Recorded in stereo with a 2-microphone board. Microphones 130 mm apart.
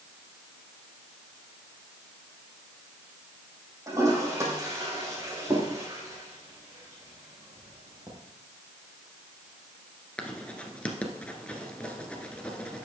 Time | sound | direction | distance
3.9 | a toilet flushing | 25° right (ahead or behind) | 4.5 m
10.2 | writing | 10° left (ahead or behind) | 1.5 m